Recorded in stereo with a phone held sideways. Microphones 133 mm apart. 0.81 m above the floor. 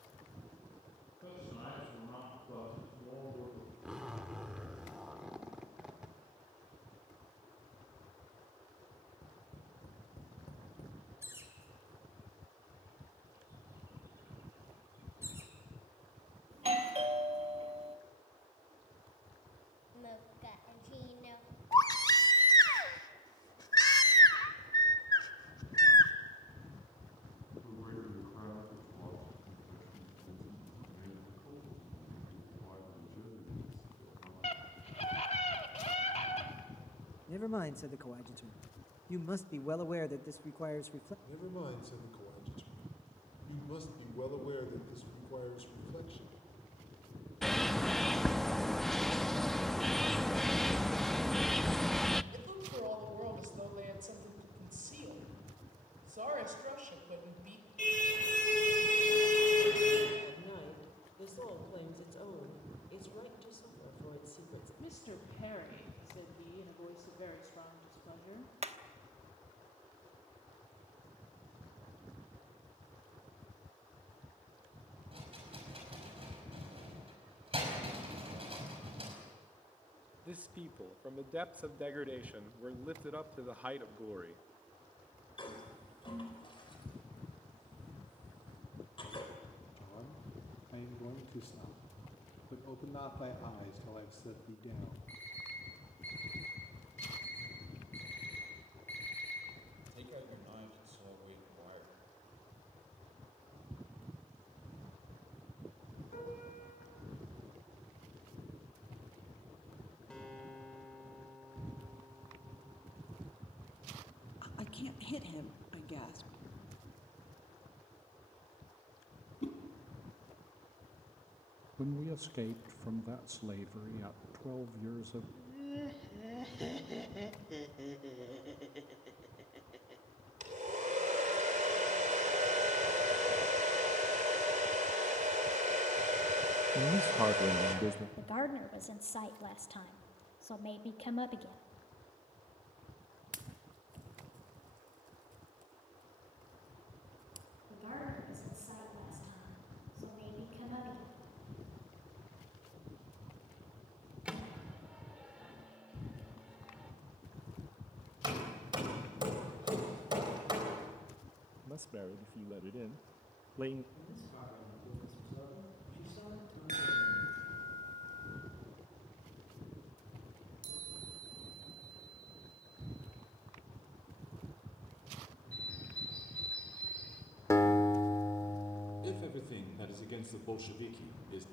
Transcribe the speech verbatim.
Macancino. Never mind, said the coadjutor. You must be well aware that this requires reflection. Never mind, said the coadjutor. You must be well aware that this requires reflection. It looked for all the world as though they had something to conceal. Tsar Astrosha couldn't beat. At night, the soul claims its own, its right to suffer for its secrets. Mister Perry, said he in a voice of very strong displeasure. This people, from the depths of degradation, were lifted up to the height of glory. John, I am going to stop, but open not thy eyes till I have set thee down. Take out your knives and saw we inquired. I can't hit him, I gasped. When we escaped from that slavery at twelve years of... In this heart-rending business... The gardener was in sight last time, so maybe come up again. The gardener was in sight last time, so maybe come up again. Must bear it if you let it in. Laying... This heart-rending business was over. She saw it through. If everything that is against the Bolsheviki is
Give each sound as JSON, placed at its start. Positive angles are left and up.
{"t": 1.2, "sound": "a man speaking", "side_deg": 25, "distance_m": 9.0}
{"t": 3.8, "sound": "a zipper", "side_deg": -5, "distance_m": 1.2}
{"t": 8.9, "sound": "tapping", "side_deg": 55, "distance_m": 3.0}
{"t": 11.2, "sound": "a bird", "side_deg": -20, "distance_m": 2.5}
{"t": 16.5, "sound": "a doorbell", "side_deg": -50, "distance_m": 2.0}
{"t": 19.9, "sound": "singing", "side_deg": 70, "distance_m": 1.4}
{"t": 21.7, "sound": "a baby crying", "side_deg": 30, "distance_m": 0.9}
{"t": 27.6, "sound": "a man speaking", "side_deg": 25, "distance_m": 8.0}
{"t": 34.4, "sound": "a scream", "side_deg": 55, "distance_m": 2.0}
{"t": 37.3, "sound": "a man speaking", "side_deg": 20, "distance_m": 0.7}
{"t": 41.2, "sound": "a man speaking", "side_deg": 45, "distance_m": 3.0}
{"t": 47.4, "sound": "a bird", "side_deg": 5, "distance_m": 0.6}
{"t": 52.3, "sound": "a woman speaking", "side_deg": -80, "distance_m": 4.0}
{"t": 57.8, "sound": "a car horn", "side_deg": 70, "distance_m": 9.0}
{"t": 60.2, "sound": "a woman speaking", "side_deg": 45, "distance_m": 3.5}
{"t": 64.8, "sound": "a woman speaking", "side_deg": 50, "distance_m": 1.6}
{"t": 68.6, "sound": "hammering", "side_deg": -50, "distance_m": 1.1}
{"t": 75.1, "sound": "a rattle", "side_deg": -45, "distance_m": 5.5}
{"t": 80.2, "sound": "a man speaking", "side_deg": -10, "distance_m": 0.9}
{"t": 85.4, "sound": "a toilet flushing", "side_deg": 40, "distance_m": 4.0}
{"t": 89.8, "sound": "a man speaking", "side_deg": 45, "distance_m": 1.3}
{"t": 95.1, "sound": "an alarm clock", "side_deg": 15, "distance_m": 8.0}
{"t": 99.9, "sound": "a man speaking", "side_deg": -55, "distance_m": 3.5}
{"t": 106.1, "sound": "a piano", "side_deg": 85, "distance_m": 6.5}
{"t": 110.1, "sound": "a guitar", "side_deg": 5, "distance_m": 3.5}
{"t": 114.4, "sound": "a woman speaking", "side_deg": 45, "distance_m": 1.4}
{"t": 119.4, "sound": "a whoosh", "side_deg": 55, "distance_m": 3.0}
{"t": 121.8, "sound": "a man speaking", "side_deg": -25, "distance_m": 0.6}
{"t": 125.3, "sound": "laughter", "side_deg": 0, "distance_m": 1.5}
{"t": 130.4, "sound": "a hair dryer", "side_deg": -70, "distance_m": 3.5}
{"t": 136.8, "sound": "a man speaking", "side_deg": -20, "distance_m": 0.9}
{"t": 138.2, "sound": "a woman speaking", "side_deg": 45, "distance_m": 1.3}
{"t": 143.3, "sound": "a pop", "side_deg": -75, "distance_m": 1.1}
{"t": 147.7, "sound": "a woman speaking", "side_deg": -60, "distance_m": 8.0}
{"t": 154.2, "sound": "a microwave", "side_deg": -10, "distance_m": 2.5}
{"t": 158.2, "sound": "hammering", "side_deg": -35, "distance_m": 4.0}
{"t": 161.7, "sound": "a man speaking", "side_deg": -15, "distance_m": 0.5}
{"t": 163.9, "sound": "a man speaking", "side_deg": 65, "distance_m": 9.5}
{"t": 166.7, "sound": "a chime", "side_deg": -65, "distance_m": 7.0}
{"t": 170.6, "sound": "a chime", "side_deg": 80, "distance_m": 3.5}
{"t": 175.5, "sound": "a bird", "side_deg": 10, "distance_m": 2.5}
{"t": 177.5, "sound": "a guitar", "side_deg": 25, "distance_m": 1.3}
{"t": 179.0, "sound": "a man speaking", "side_deg": 35, "distance_m": 2.5}